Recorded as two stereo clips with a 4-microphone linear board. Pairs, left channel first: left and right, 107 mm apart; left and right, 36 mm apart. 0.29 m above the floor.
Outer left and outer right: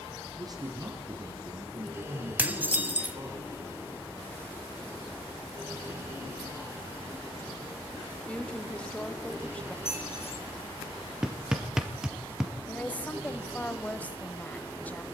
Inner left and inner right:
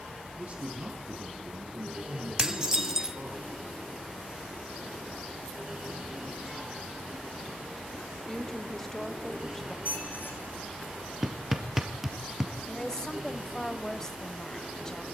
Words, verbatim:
Into historical perspective. There is something far worse than that, Jeff.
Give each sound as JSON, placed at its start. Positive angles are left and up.
{"t": 0.4, "sound": "a man speaking", "side_deg": -35, "distance_m": 5.0}
{"t": 2.4, "sound": "dishes clattering", "side_deg": -15, "distance_m": 1.3}
{"t": 8.3, "sound": "a woman speaking", "side_deg": 10, "distance_m": 1.7}
{"t": 9.8, "sound": "a squeak", "side_deg": 75, "distance_m": 5.0}
{"t": 11.2, "sound": "hammering", "side_deg": -5, "distance_m": 1.8}
{"t": 12.7, "sound": "a woman speaking", "side_deg": 15, "distance_m": 1.3}